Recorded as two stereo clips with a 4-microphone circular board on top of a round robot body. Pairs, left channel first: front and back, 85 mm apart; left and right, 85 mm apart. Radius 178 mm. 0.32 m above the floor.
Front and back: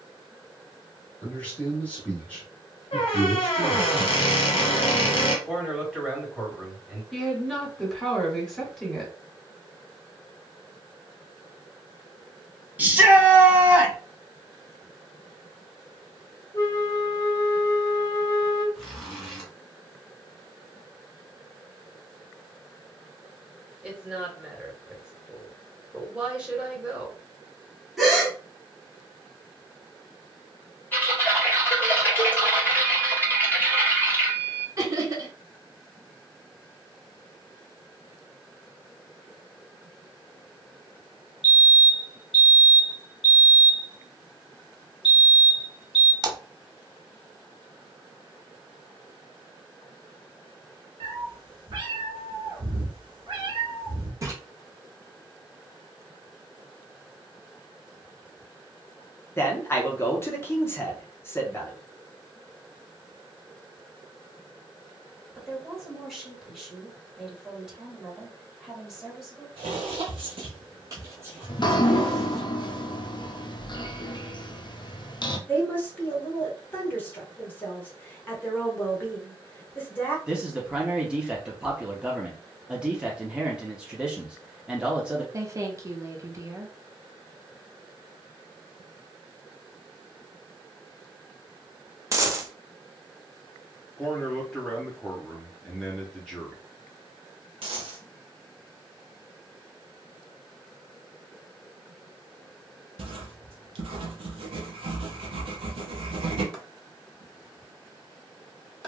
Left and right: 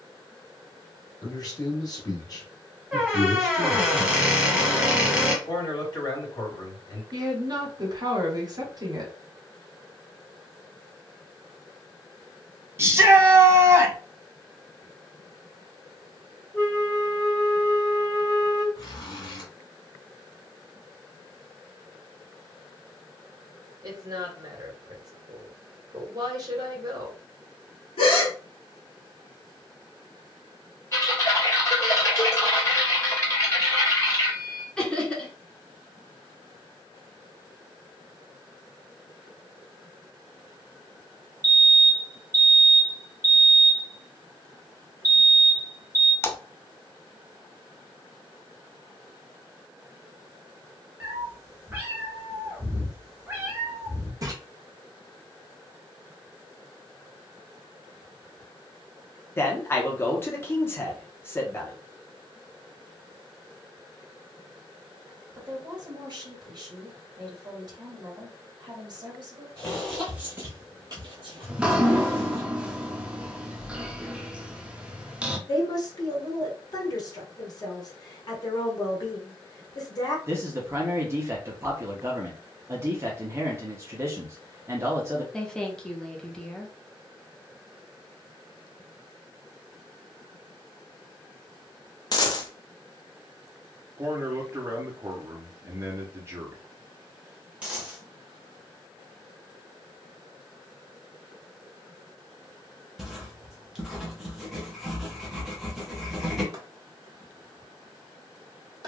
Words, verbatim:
Understand the speech and feel its truth. The coroner looked around the courtroom and he had not the power of accepting it. Shit! It's not a matter of principle, but why should I go? Then I will go to the King's Head, said Belle. But there was a more shapely shoe, made of fully tan leather, having serviceable. They must be a little thunderstruck themselves at their own well-being. This da- This is the primary defect of popular government, a defect inherent in its traditions, and all its other- Thank, thank you, lady dear. The coroner looked around the courtroom and then at the jury.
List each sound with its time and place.
1.2 s a man speaking: 65° left, 2.0 m
2.9 s a squeak: 10° right, 0.9 m
5.5 s a man speaking: 90° left, 2 m
7.1 s a woman speaking: 85° right, 1.9 m
12.8 s a shout: 125° right, 1.3 m
16.5 s a flute: 30° left, 1.9 m
18.8 s a zipper: 85° left, 2 m
23.8 s a woman speaking: 105° right, 1.7 m
28.0 s a gasp: 90° left, 1.1 m
30.9 s typing on a keyboard: 55° left, 1.9 m
34.8 s laughter: 165° left, 1.3 m
41.4 s a fire alarm: 105° right, 2.0 m
46.2 s a splash: 150° left, 0.7 m
51.0 s a cat meowing: 155° right, 1.2 m
54.2 s a splash: 135° right, 1.1 m
59.4 s a man speaking: 45° left, 1.2 m
65.3 s a woman speaking: 90° right, 1.9 m
69.6 s footsteps: 175° left, 1.1 m; by 72.4 s 85° right, 1.4 m
71.4 s dripping: 15° right, 0.7 m
75.5 s a woman speaking: 65° left, 1.6 m
80.3 s a man speaking: 110° right, 0.9 m
85.3 s a woman speaking: 165° left, 1.0 m
92.1 s a dropped coin: 125° left, 0.7 m
94.0 s a man speaking: 75° right, 1.0 m
97.6 s a dropped coin: 170° right, 1.2 m
103.0 s writing: 175° right, 0.7 m
106.5 s chopping: 80° right, 1.8 m